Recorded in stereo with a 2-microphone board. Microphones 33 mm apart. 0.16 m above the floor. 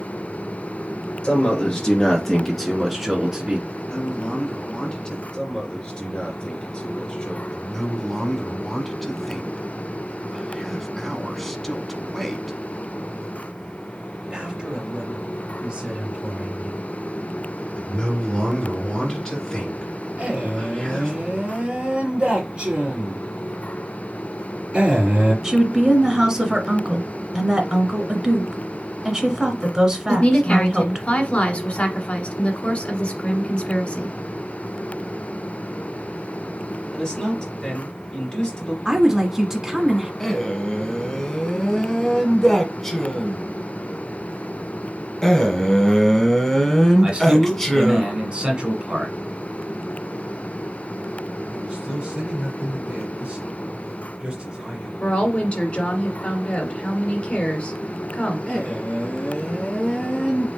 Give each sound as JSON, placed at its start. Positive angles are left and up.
{"t": 1.2, "sound": "a man speaking", "side_deg": 30, "distance_m": 2.5}
{"t": 3.7, "sound": "a man speaking", "side_deg": 25, "distance_m": 1.3}
{"t": 5.3, "sound": "a man speaking", "side_deg": 25, "distance_m": 2.5}
{"t": 7.5, "sound": "a man speaking", "side_deg": 5, "distance_m": 1.0}
{"t": 14.3, "sound": "a man speaking", "side_deg": -30, "distance_m": 3.0}
{"t": 17.8, "sound": "a man speaking", "side_deg": 20, "distance_m": 2.5}
{"t": 20.2, "sound": "a man speaking", "side_deg": -35, "distance_m": 3.0}
{"t": 25.4, "sound": "a woman speaking", "side_deg": -15, "distance_m": 1.2}
{"t": 30.1, "sound": "a woman speaking", "side_deg": 45, "distance_m": 1.3}
{"t": 36.9, "sound": "a man speaking", "side_deg": 20, "distance_m": 2.5}
{"t": 38.9, "sound": "a woman speaking", "side_deg": -15, "distance_m": 1.2}
{"t": 40.2, "sound": "a man speaking", "side_deg": 15, "distance_m": 1.1}
{"t": 47.0, "sound": "a man speaking", "side_deg": -30, "distance_m": 1.8}
{"t": 51.5, "sound": "a man speaking", "side_deg": -30, "distance_m": 1.7}
{"t": 55.0, "sound": "a woman speaking", "side_deg": 40, "distance_m": 1.8}
{"t": 58.5, "sound": "a man speaking", "side_deg": 15, "distance_m": 2.0}